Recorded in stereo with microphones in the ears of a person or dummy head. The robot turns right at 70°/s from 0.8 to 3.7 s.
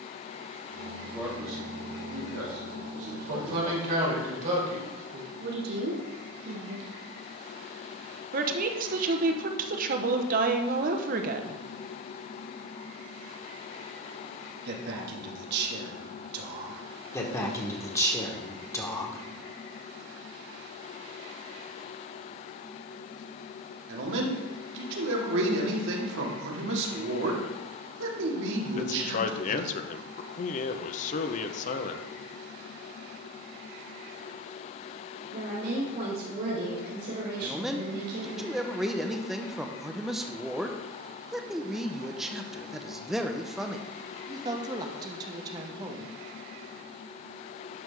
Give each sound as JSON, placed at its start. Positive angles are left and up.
{"t": 1.1, "sound": "a man speaking", "azimuth_deg": -165, "distance_m": 3.0}
{"t": 3.3, "sound": "a man speaking", "side_deg": -65, "distance_m": 3.5}
{"t": 5.4, "sound": "a woman speaking", "side_deg": -65, "distance_m": 2.0}
{"t": 8.3, "sound": "a woman speaking", "side_deg": -40, "distance_m": 0.8}
{"t": 14.7, "sound": "a man speaking", "side_deg": -45, "distance_m": 1.9}
{"t": 17.1, "sound": "a man speaking", "side_deg": 10, "distance_m": 1.2}
{"t": 23.9, "sound": "a man speaking", "side_deg": -60, "distance_m": 2.0}
{"t": 28.8, "sound": "a man speaking", "side_deg": 45, "distance_m": 0.7}
{"t": 35.3, "sound": "a woman speaking", "side_deg": -45, "distance_m": 3.0}
{"t": 37.4, "sound": "a man speaking", "side_deg": -5, "distance_m": 0.7}
{"t": 44.3, "sound": "a woman speaking", "side_deg": -30, "distance_m": 0.8}